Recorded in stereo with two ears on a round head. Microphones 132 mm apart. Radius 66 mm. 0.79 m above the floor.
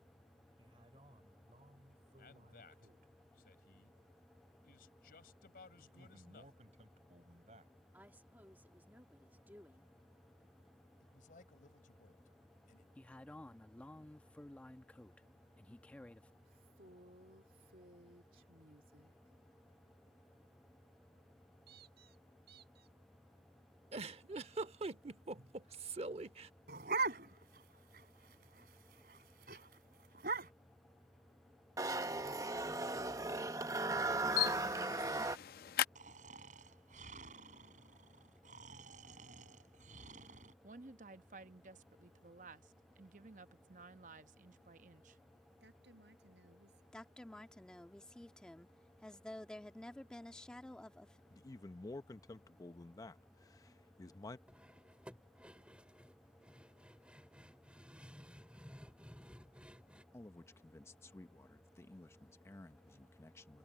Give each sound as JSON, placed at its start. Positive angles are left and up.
{"t": 0.6, "sound": "a man speaking", "side_deg": -35}
{"t": 2.2, "sound": "a man speaking", "side_deg": 70}
{"t": 5.8, "sound": "a man speaking", "side_deg": -50}
{"t": 7.9, "sound": "a woman speaking", "side_deg": -15}
{"t": 11.0, "sound": "a man speaking", "side_deg": 60}
{"t": 12.9, "sound": "a man speaking", "side_deg": 10}
{"t": 16.4, "sound": "a woman speaking", "side_deg": -65}
{"t": 21.7, "sound": "a squeak", "side_deg": -75}
{"t": 23.9, "sound": "a giggle", "side_deg": -40}
{"t": 26.7, "sound": "a dog barking", "side_deg": -70}
{"t": 31.8, "sound": "a zipper", "side_deg": -20}
{"t": 34.4, "sound": "a camera shutter", "side_deg": 70}
{"t": 36.0, "sound": "snoring", "side_deg": -55}
{"t": 40.6, "sound": "a woman speaking", "side_deg": -55}
{"t": 45.6, "sound": "a woman speaking", "side_deg": -85}
{"t": 46.9, "sound": "a woman speaking", "side_deg": 5}
{"t": 51.3, "sound": "a man speaking", "side_deg": 25}
{"t": 54.5, "sound": "cutlery clinking", "side_deg": -5}
{"t": 60.1, "sound": "a man speaking", "side_deg": 20}